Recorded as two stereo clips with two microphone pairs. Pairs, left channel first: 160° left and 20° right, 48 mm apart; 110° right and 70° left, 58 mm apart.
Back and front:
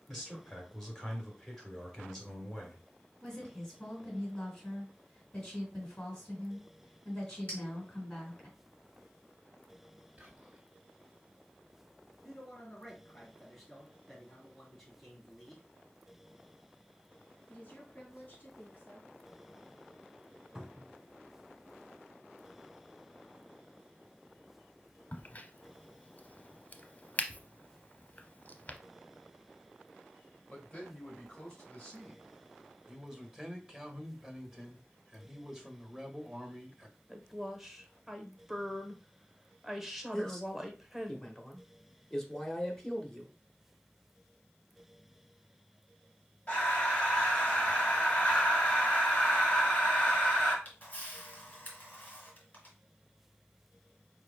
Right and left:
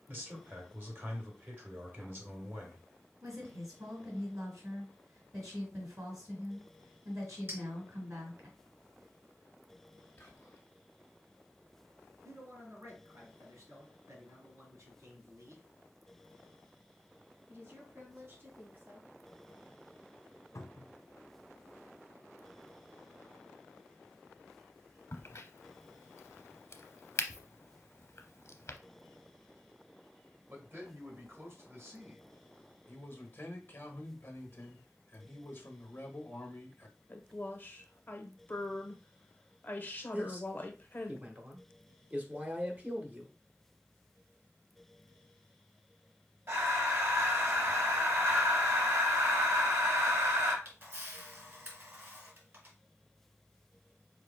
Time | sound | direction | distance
0.1 | a man speaking | 80° left | 1.8 m
3.2 | a woman speaking | 85° left | 3 m
7.5 | a clink | 105° left | 2.5 m
10.2 | whispering | 60° right | 1.4 m
12.2 | a man speaking | 75° left | 3 m
17.5 | a woman speaking | 110° left | 3 m
20.6 | a cupboard door | 95° right | 1.2 m
25.1 | a crack | 150° right | 0.5 m
30.5 | a man speaking | 95° left | 1.9 m
32.9 | a man speaking | 90° right | 1.2 m
37.1 | a woman speaking | 105° right | 1.0 m
40.1 | a man speaking | 85° left | 1.0 m
46.5 | breathing | 100° left | 1.3 m
50.6 | a camera shutter | 110° left | 2.5 m